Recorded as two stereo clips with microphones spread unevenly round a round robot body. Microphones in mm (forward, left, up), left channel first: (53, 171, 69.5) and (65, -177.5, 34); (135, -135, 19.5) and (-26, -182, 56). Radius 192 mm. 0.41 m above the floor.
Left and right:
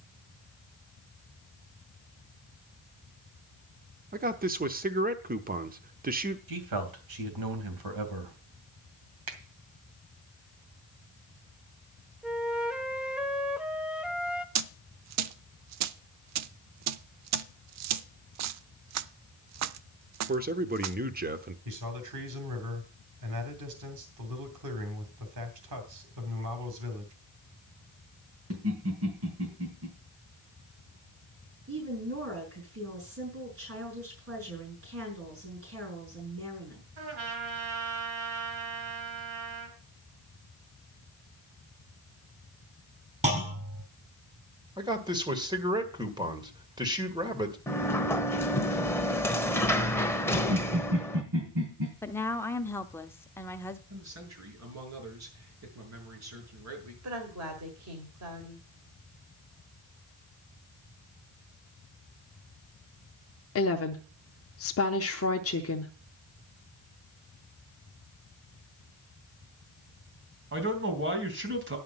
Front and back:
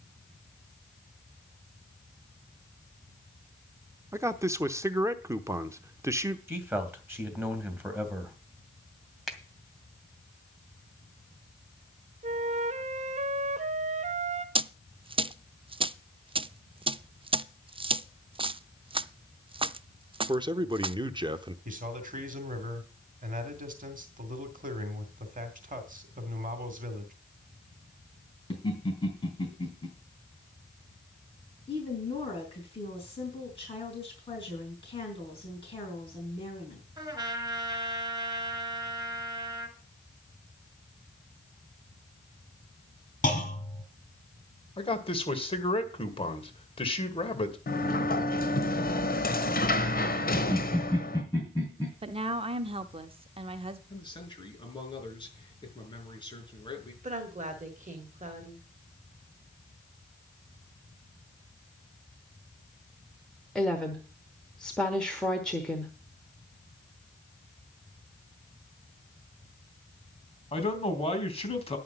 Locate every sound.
4.1 s a man speaking: 80° right, 0.9 m
6.5 s a man speaking: 80° right, 3 m
9.3 s a finger snap: 70° right, 2.5 m
12.2 s a flute: 160° right, 0.6 m
14.6 s a dropped coin: 95° right, 0.5 m
20.3 s a man speaking: 100° right, 0.9 m
21.6 s a man speaking: 120° right, 2.5 m
28.5 s laughter: 40° right, 3.5 m
31.7 s a woman speaking: 40° right, 5 m
37.0 s a trumpet: 95° right, 4.5 m
43.2 s a clunk: 20° right, 5 m
44.8 s a man speaking: 15° right, 2 m
47.7 s a sliding door: 5° left, 1.2 m
50.3 s laughter: 55° right, 4 m
52.0 s a woman speaking: straight behind, 0.7 m
53.9 s a man speaking: 45° right, 5.5 m
57.0 s a woman speaking: 120° right, 2.5 m
63.5 s a woman speaking: 75° left, 0.9 m
70.5 s a man speaking: 35° right, 3.5 m